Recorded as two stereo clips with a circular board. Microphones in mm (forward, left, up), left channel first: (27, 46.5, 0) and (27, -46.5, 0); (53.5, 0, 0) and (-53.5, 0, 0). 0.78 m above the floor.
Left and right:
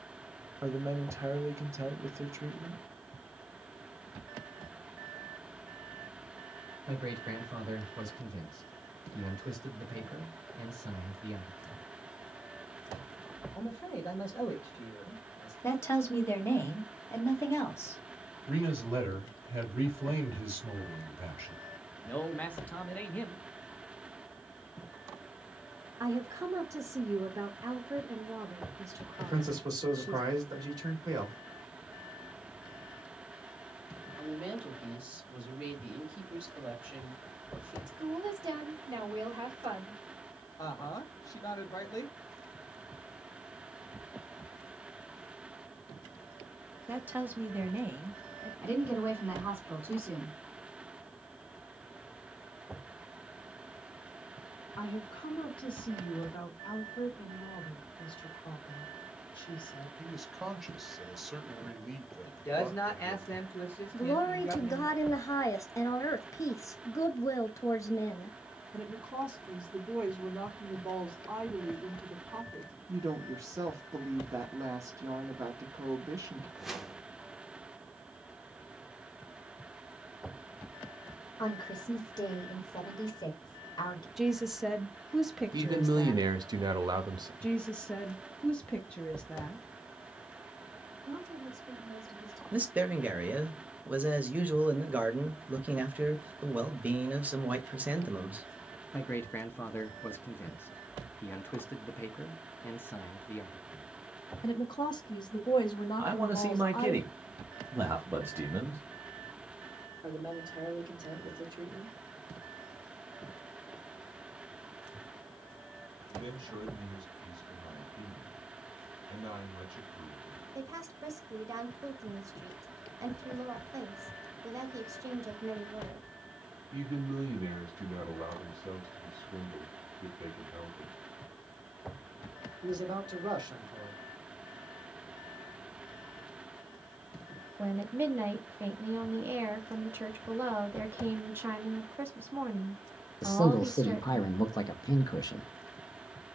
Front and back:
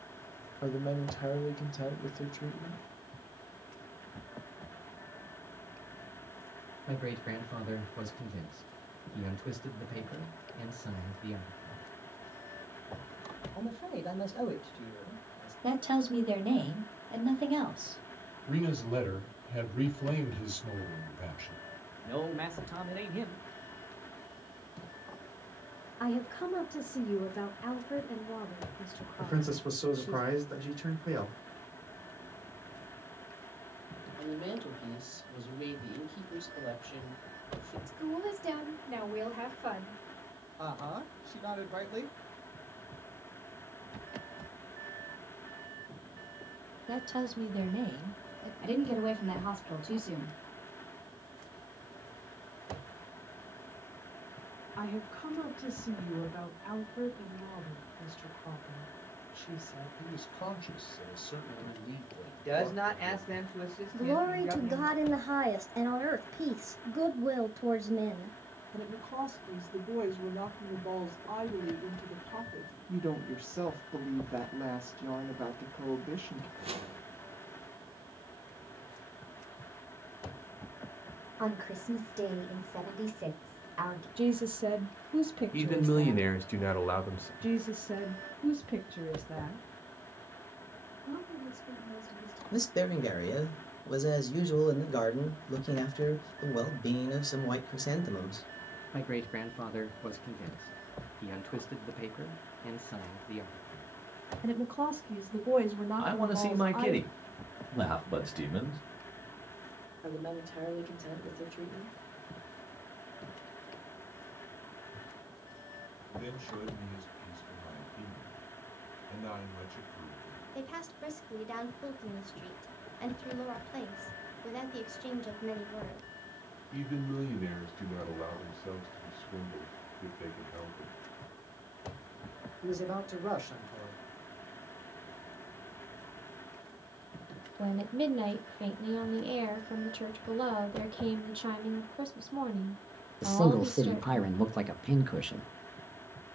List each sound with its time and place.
0.6 s a man speaking: 40° right, 0.7 m
6.9 s a man speaking: 135° right, 2 m
13.6 s a man speaking: 40° left, 1.1 m
15.6 s a woman speaking: 150° left, 1.2 m
18.5 s a man speaking: 155° right, 2 m
22.1 s a man speaking: 140° left, 0.7 m
26.0 s a woman speaking: 60° right, 0.6 m
29.2 s a man speaking: 130° right, 1.8 m
34.2 s a woman speaking: 160° right, 1.9 m
37.9 s a woman speaking: 125° right, 1.7 m
40.6 s a woman speaking: 130° left, 0.8 m
46.9 s a woman speaking: 155° right, 0.8 m
48.6 s a woman speaking: 155° right, 2.5 m
54.8 s a woman speaking: 105° left, 1.1 m
60.0 s a man speaking: 5° right, 0.7 m
62.2 s a man speaking: 60° left, 1.1 m
63.9 s a woman speaking: 130° left, 0.6 m
68.7 s a woman speaking: 165° right, 2 m
72.9 s a woman speaking: 120° right, 0.7 m
76.6 s a whoosh: 175° right, 0.5 m
81.4 s a woman speaking: 120° left, 1.2 m
84.2 s a woman speaking: 175° right, 0.8 m
85.5 s a man speaking: 65° right, 0.6 m
87.4 s a woman speaking: 145° left, 0.6 m
91.0 s a woman speaking: 135° right, 1.8 m
92.5 s a man speaking: 25° right, 0.7 m
98.9 s a man speaking: 55° left, 0.5 m
104.4 s a woman speaking: 110° left, 0.8 m
106.0 s a man speaking: 110° right, 0.7 m
110.0 s a man speaking: 110° right, 2 m
116.1 s a man speaking: 120° right, 2 m
120.5 s a woman speaking: 80° right, 0.9 m
126.7 s a man speaking: 105° right, 1.2 m
132.6 s a man speaking: 120° right, 1.0 m
137.6 s a woman speaking: 155° right, 0.9 m
143.2 s a man speaking: 100° left, 0.6 m